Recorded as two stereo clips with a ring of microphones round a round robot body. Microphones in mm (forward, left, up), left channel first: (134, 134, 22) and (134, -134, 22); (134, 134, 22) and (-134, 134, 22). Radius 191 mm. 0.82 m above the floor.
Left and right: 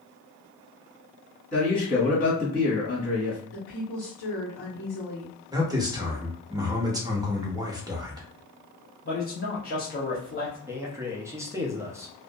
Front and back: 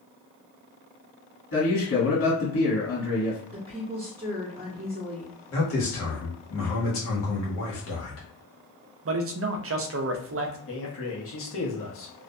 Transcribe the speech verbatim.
Daryushka, what about the beer, Andreyev? The people stirred uneasily. At this time, Muhammad's uncle and wife died. But it's not just to reflect the after age. He stays with us.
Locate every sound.
1.5 s a man speaking: 20° left, 1.7 m
3.5 s a woman speaking: 110° left, 0.9 m
5.5 s a man speaking: 15° right, 1.2 m
9.1 s a man speaking: 145° left, 0.6 m
10.7 s a man speaking: 10° right, 0.9 m